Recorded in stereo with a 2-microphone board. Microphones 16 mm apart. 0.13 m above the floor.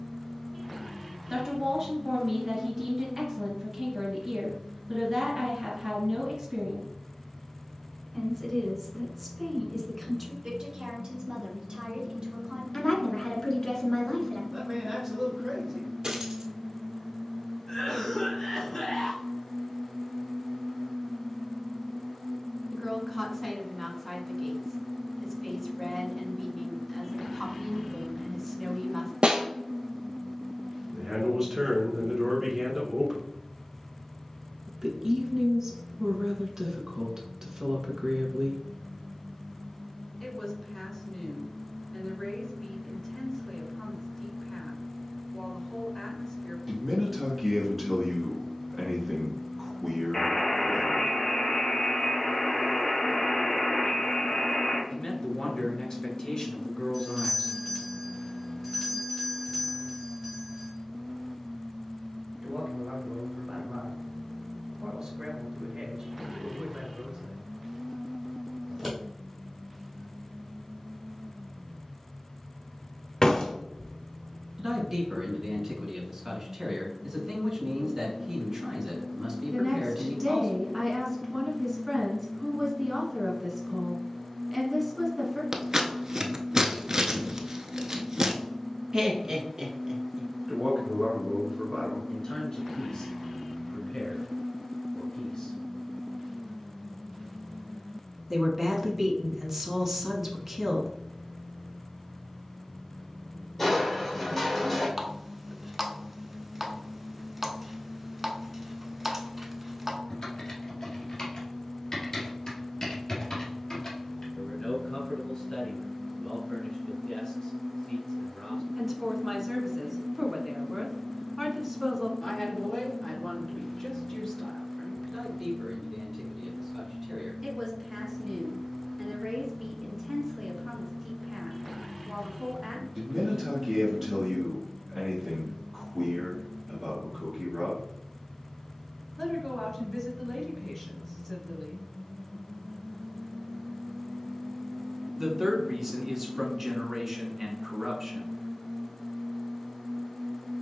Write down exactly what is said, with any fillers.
Doctor Walsh informed me that he deemed it excellent for canker in the ear, but of that I have had no experience. Hence it is that Spain is the country. Victor Carrington's mother retired into retirement. And I've never had a pretty dress in my life, Adam. That man acts a little crazy. The girl caught sight of him outside the gates, his face red and beaming as a poppy in bloom, and his snowy mustache. The handle was turned, and the door began to open. The evenings were rather difficult to fill up agreeably. It was past noon, and the rays beat intensely upon the steep path, while the whole atmosphere... Did Minnetonka ever tell you anything queer? It meant the wonder and expectation of the girl's eyes. You're walking along the road for about a mile. Carl scrambled through a hedge into a woodland roadside. To dive deeper into the antiquity of the Scottish Terrier is a thing which means that he who tries it must be prepared to meet The next day, I asked one of his friends who was the author of this poem, and this was the first... After walking along the road for about a mile. In times of peace, prepare for peace. They were badly beaten, and Saul's sons were killed. Study room, well furnished with desks, seats, and rosters. Henceforth, my services, for what they are worth, are at the disposal. I had a boy, I'd want him to be just your style, Frank. Dive deeper into the antiquity of the Scottish Terrier. It was past noon, and the rays beat intensely upon the steep path, while the whole at... Did Minnetonka ever tell you anything queer about Wakoki Rob? Let her go out and visit the lady patients, said Lily. The third reason is from generation and corruption.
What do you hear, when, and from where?
1.3 s a woman speaking: 25° right (ahead or behind), 2 m
8.1 s a woman speaking: 5° left (ahead or behind), 1.1 m
10.4 s a woman speaking: 45° right (ahead or behind), 1.8 m
12.7 s a woman speaking: 30° left (ahead or behind), 1.3 m
14.5 s a man speaking: 15° right (ahead or behind), 1.7 m
16.0 s a dropped coin: 50° right (ahead or behind), 1.3 m
17.7 s a cough: 25° left (ahead or behind), 2.5 m
22.7 s a woman speaking: 5° left (ahead or behind), 1.1 m
29.2 s a snare drum: 70° right (ahead or behind), 0.8 m
30.9 s a man speaking: 15° right (ahead or behind), 1.3 m
34.7 s a woman speaking: 30° right (ahead or behind), 1.5 m
40.2 s a woman speaking: 25° left (ahead or behind), 1.4 m
46.7 s a man speaking: centre (ahead or behind), 1.9 m
50.1 s a buzzer: 40° left (ahead or behind), 1.8 m
54.9 s a man speaking: 45° left (ahead or behind), 1.6 m
56.9 s a doorbell: 5° left (ahead or behind), 1.5 m
62.3 s a man speaking: 55° right (ahead or behind), 1.9 m
68.7 s scissors: 5° left (ahead or behind), 2 m
73.2 s a door slam: 35° left (ahead or behind), 1.0 m
74.6 s a man speaking: 25° right (ahead or behind), 1.8 m
79.5 s a woman speaking: centre (ahead or behind), 1.7 m
85.5 s scissors: 40° right (ahead or behind), 0.6 m
88.9 s laughter: 35° right (ahead or behind), 1.6 m
90.4 s a man speaking: 10° right (ahead or behind), 1.3 m
92.1 s a man speaking: 35° left (ahead or behind), 1.3 m
98.3 s a woman speaking: 20° right (ahead or behind), 1.1 m
103.6 s crushing: 15° left (ahead or behind), 2.5 m
105.0 s a running tap: 15° right (ahead or behind), 0.8 m
110.1 s typing on a keyboard: 35° left (ahead or behind), 1.9 m
114.3 s a man speaking: 50° left (ahead or behind), 2.5 m
118.8 s a woman speaking: 10° right (ahead or behind), 1.1 m
122.2 s a woman speaking: 35° left (ahead or behind), 2 m
125.1 s a man speaking: 10° right (ahead or behind), 2.0 m
127.4 s a woman speaking: 15° right (ahead or behind), 1.3 m
132.9 s a man speaking: 10° right (ahead or behind), 1.9 m
139.2 s a woman speaking: 15° left (ahead or behind), 1.2 m
145.2 s a man speaking: 20° right (ahead or behind), 1.2 m